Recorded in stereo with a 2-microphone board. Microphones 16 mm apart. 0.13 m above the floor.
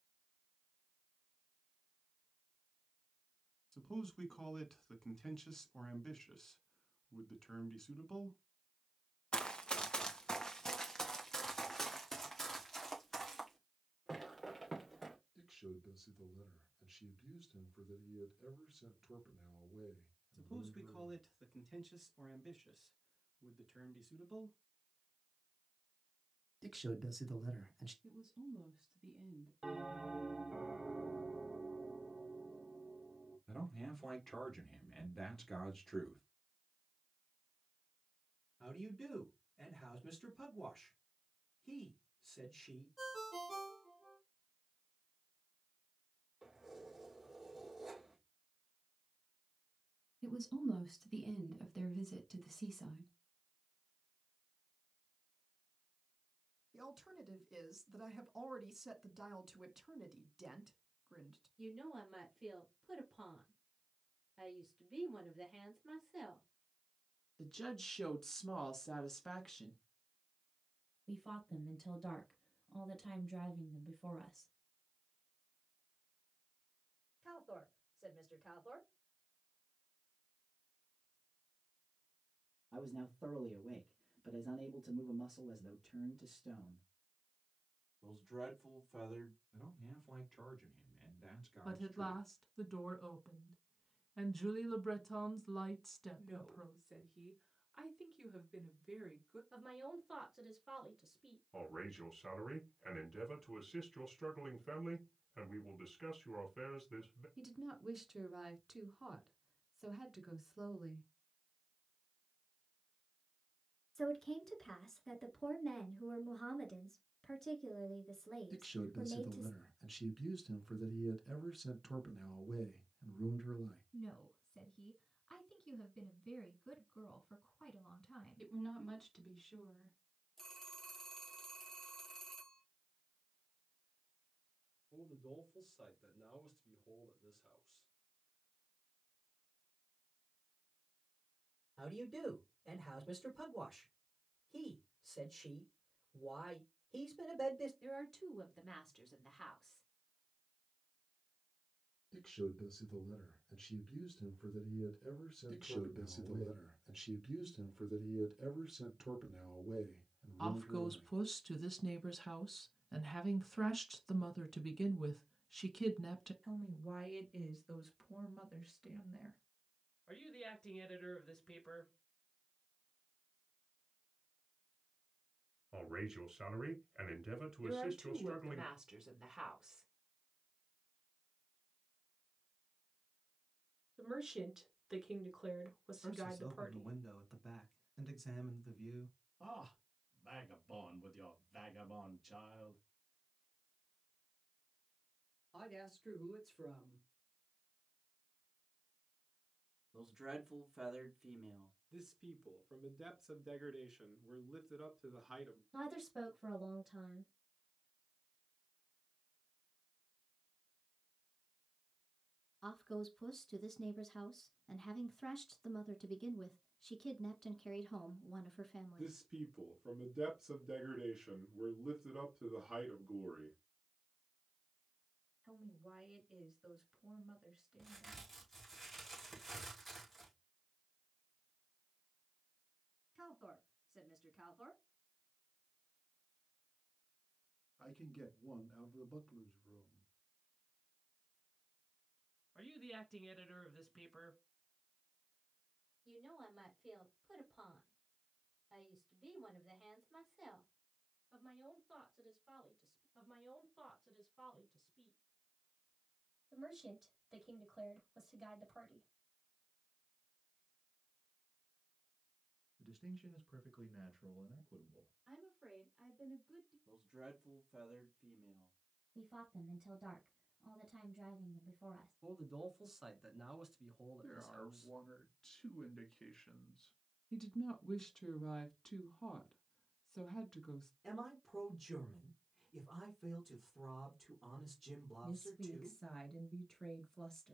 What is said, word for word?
Suppose we call it the contentious or ambitious. Would the term be suitable? Dick showed Bessie the letter, and she abused him for that he had ever sent Torpenhow away. Suppose we call it the contentious or ambitious. Would the term be suitable? Dick showed Bessie the letter, and she... It was almost the end. I don't half like charging him, and that's God's truth. How do you do? And how's Mister Pugwash? He, said she. It was almost the end of their visit to the seaside. The alternative is that I have already set the dial to eternity, Dent, grinned. You know I might feel put upon. I used to be one of the hands myself. The judge showed small satisfaction. We fought them until dark, all the time driving them before us. Calthorpe, said Mister Calthorpe. I was now thoroughly awake, but as unable to move a muscle as though turned to stone. Those dreadful feathered... I don't half like charging him, and that's God's But at truth. Last the door opened, and Julie Le Breton's light step no, approached. Said he, I think you have been a very good... Of my own thoughts it is folly to speak. I'll raise your salary and endeavour to assist your struggling family, and we will discuss your affairs this... He did not wish to arrive too hot, so had to go slowly. So it came to pass that the poor men who were Mohammedans, particularly the slaves, Dick showed Bessie the letter, and she abused him for that he had ever sent Torpenhow away and ruined her life. No, said he, I think you have been a very good girl for quite a long time. It were not much, to be sure. Oh, the doleful sight that now was to behold at this house. How do you do? And how's Mister Pugwash? He, said she. Why, he's been abed this... There are two of the masters in the house. Dick showed Bessie the letter, and she abused him for that he had ever sent Dick showed Bessie the letter, and she abused him for that he had ever sent Torpenhow away. And off goes Puss to this neighbor's house, and having thrashed the mother to begin with, she kidnapped... Tell me why it is those poor mothers stand there. Are you the acting editor of this paper? I'll raise your salary and endeavour to there assist your struggling... There are two of the masters in the house. The merchant, the king declared, was to guide the party. Opened the window at the back and examined the view. Ah, vagabond with your vagabond child. I'd ask her who it's from. Those dreadful feathered female. This people, from the depths of degradation, were lifted up to the height of... Neither spoke for a long time. Off goes Puss to this neighbor's house, and having thrashed the mother to begin with, she kidnapped and carried home one of her family. This people, from the depths of degradation, were lifted up to the height of glory. Tell me why it is those poor mothers stand there. Calthorpe, said Mister Calthorpe. I can get one out of the butler's room. Are you the acting editor of this paper? You know I might feel put upon. I used to be one of the hands myself. Of my own thoughts it is folly to speak. Of my own thoughts it is folly to speak. The merchant, the king declared, was to guide the party. The distinction is perfectly natural and equitable. I'm afraid I've been a good... Those dreadful feathered female. We fought them until dark, all the time driving them before us. Oh, the doleful sight that now was to behold at this house. There are one or two indications. He did not wish to arrive too hot, so had to go... Am I pro-German if I fail to throb to honest Jim Blauser too? Miss Weeks sighed and betrayed fluster.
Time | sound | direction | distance
3.7 | a man speaking | 20° left (ahead or behind) | 1.0 m
9.3 | running footsteps | 75° left (ahead or behind) | 0.6 m
15.3 | a man speaking | 15° right (ahead or behind) | 3 m
20.3 | a man speaking | 5° right (ahead or behind) | 2 m
26.6 | a man speaking | 10° right (ahead or behind) | 1.1 m
28.0 | a woman speaking | 35° right (ahead or behind) | 1.5 m
29.6 | a bell | 25° right (ahead or behind) | 2 m
33.5 | a man speaking | 15° left (ahead or behind) | 2.5 m
38.6 | a man speaking | 5° left (ahead or behind) | 3 m
43.0 | a ringtone | centre (ahead or behind) | 1.9 m
46.4 | keys jangling | 10° right (ahead or behind) | 3 m
50.2 | a woman speaking | 5° left (ahead or behind) | 1.6 m
56.7 | a woman speaking | 20° right (ahead or behind) | 1.1 m
61.6 | a woman speaking | 20° right (ahead or behind) | 3 m
67.4 | a woman speaking | 25° left (ahead or behind) | 1.4 m
71.1 | a woman speaking | 10° left (ahead or behind) | 3.5 m
77.2 | a woman speaking | 5° left (ahead or behind) | 3.5 m
82.7 | a man speaking | centre (ahead or behind) | 2.5 m
88.0 | a man speaking | centre (ahead or behind) | 3.5 m
89.5 | a man speaking | centre (ahead or behind) | 3.5 m
91.7 | a woman speaking | 10° left (ahead or behind) | 1.1 m
96.2 | a woman speaking | 20° right (ahead or behind) | 2.5 m
99.5 | a woman speaking | 15° right (ahead or behind) | 2 m
101.5 | a man speaking | 15° left (ahead or behind) | 4 m
107.4 | a woman speaking | 25° right (ahead or behind) | 1.2 m
114.0 | a woman speaking | 20° left (ahead or behind) | 1.7 m
118.5 | a man speaking | centre (ahead or behind) | 1.2 m
123.9 | a woman speaking | 40° left (ahead or behind) | 2.0 m
128.4 | a woman speaking | 15° left (ahead or behind) | 2.5 m
130.4 | a phone ringing | 10° left (ahead or behind) | 2 m
134.9 | a man speaking | 10° left (ahead or behind) | 3 m
141.8 | a man speaking | 5° left (ahead or behind) | 3.5 m
147.8 | a woman speaking | 10° left (ahead or behind) | 2.5 m
152.1 | a man speaking | 25° left (ahead or behind) | 2 m
155.5 | a man speaking | 20° right (ahead or behind) | 3 m
160.4 | a woman speaking | 5° left (ahead or behind) | 1.1 m
166.4 | a woman speaking | 10° right (ahead or behind) | 2.5 m
170.1 | a woman speaking | 35° left (ahead or behind) | 1.7 m
175.7 | a man speaking | 35° right (ahead or behind) | 1.9 m
177.6 | a woman speaking | 40° right (ahead or behind) | 1.7 m
184.0 | a woman speaking | 40° right (ahead or behind) | 1.7 m
186.0 | a man speaking | centre (ahead or behind) | 1.4 m
189.4 | a man speaking | centre (ahead or behind) | 3 m
195.5 | a woman speaking | 5° left (ahead or behind) | 3 m
199.9 | a man speaking | 35° right (ahead or behind) | 1.7 m
201.9 | a man speaking | 25° right (ahead or behind) | 1.5 m
205.7 | a woman speaking | 20° right (ahead or behind) | 3.5 m
212.6 | a woman speaking | 15° left (ahead or behind) | 1.2 m
219.0 | a man speaking | 25° right (ahead or behind) | 1.8 m
225.4 | a woman speaking | 35° right (ahead or behind) | 2 m
227.8 | a crack | 15° left (ahead or behind) | 3.5 m
233.2 | a woman speaking | 25° right (ahead or behind) | 1.9 m
237.8 | a man speaking | 30° left (ahead or behind) | 1.3 m
242.6 | a woman speaking | 10° left (ahead or behind) | 1.3 m
246.1 | a woman speaking | 15° right (ahead or behind) | 3.5 m
251.3 | a woman speaking | 15° right (ahead or behind) | 3 m
253.2 | a woman speaking | 20° left (ahead or behind) | 3 m
256.5 | a woman speaking | 5° right (ahead or behind) | 3.5 m
262.8 | a man speaking | 15° right (ahead or behind) | 1.7 m
265.3 | a woman speaking | 15° right (ahead or behind) | 3 m
266.9 | a man speaking | 30° right (ahead or behind) | 1.7 m
269.1 | a woman speaking | 35° right (ahead or behind) | 2 m
272.2 | a man speaking | 25° right (ahead or behind) | 1.1 m
274.2 | a man speaking | 35° left (ahead or behind) | 1.3 m
277.3 | a woman speaking | 25° left (ahead or behind) | 1.1 m
281.0 | a man speaking | 5° left (ahead or behind) | 3.5 m
285.2 | a woman speaking | 30° left (ahead or behind) | 2.5 m